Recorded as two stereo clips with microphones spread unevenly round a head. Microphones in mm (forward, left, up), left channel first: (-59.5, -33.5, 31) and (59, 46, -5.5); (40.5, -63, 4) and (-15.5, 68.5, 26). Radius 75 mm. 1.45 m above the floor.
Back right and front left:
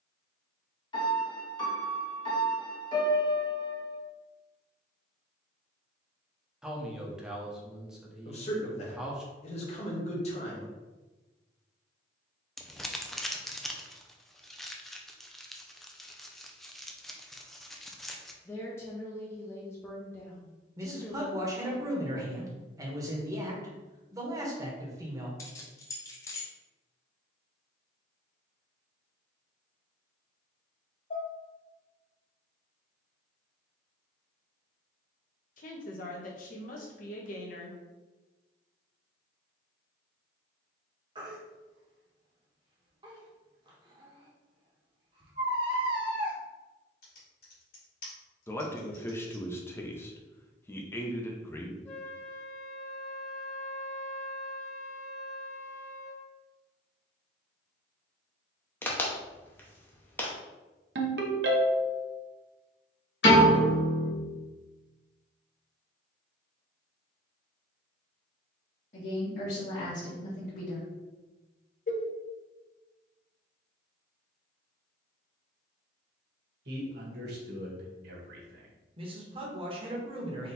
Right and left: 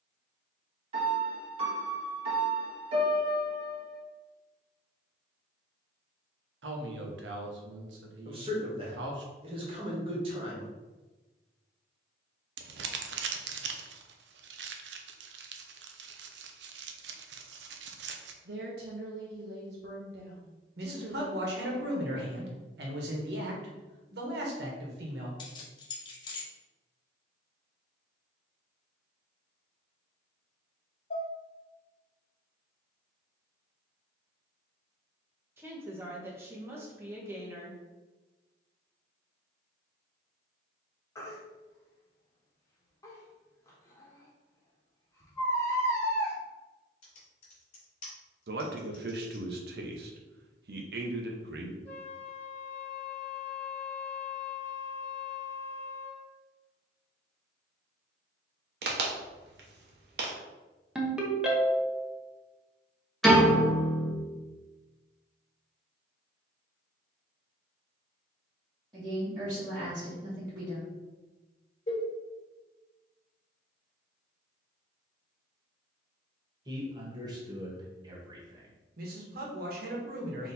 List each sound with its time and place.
0.9 s a piano: 160° left, 1.2 m
6.6 s a man speaking: 120° left, 1.0 m
8.2 s a man speaking: 170° left, 1.7 m
12.6 s crumpling: 130° left, 0.5 m
18.4 s a woman speaking: 140° left, 0.8 m
20.8 s a man speaking: 105° left, 1.4 m
25.4 s keys jangling: 125° right, 0.8 m
31.1 s dishes clattering: 115° right, 1.4 m
35.6 s a woman speaking: 175° right, 1.2 m
41.1 s a baby crying: 10° right, 1.1 m
47.0 s typing on a keyboard: 115° right, 2 m
48.5 s a man speaking: 140° left, 0.8 m
51.9 s a flute: 160° right, 1.3 m
58.8 s a crack: 140° left, 1.0 m
61.0 s a ringtone: 35° left, 0.9 m
63.2 s a piano: 155° right, 2 m
68.9 s a woman speaking: straight behind, 1.5 m
71.9 s a cowbell: 130° right, 0.6 m
76.7 s a man speaking: 50° left, 1.6 m
79.0 s a man speaking: 90° left, 1.4 m